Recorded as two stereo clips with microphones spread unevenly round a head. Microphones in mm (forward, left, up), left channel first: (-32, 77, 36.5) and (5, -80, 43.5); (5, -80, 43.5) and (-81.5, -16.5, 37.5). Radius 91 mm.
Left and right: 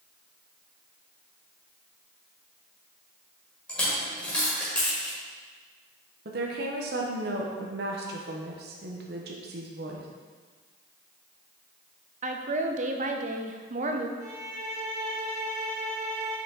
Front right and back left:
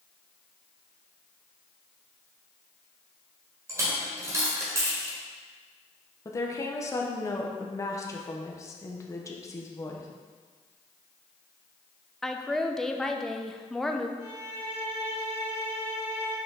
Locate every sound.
3.7 s a dropped coin: 170° right, 1.7 m
6.2 s a woman speaking: 90° right, 1.0 m
12.2 s a woman speaking: 120° right, 0.7 m
14.2 s a violin: 45° right, 2.5 m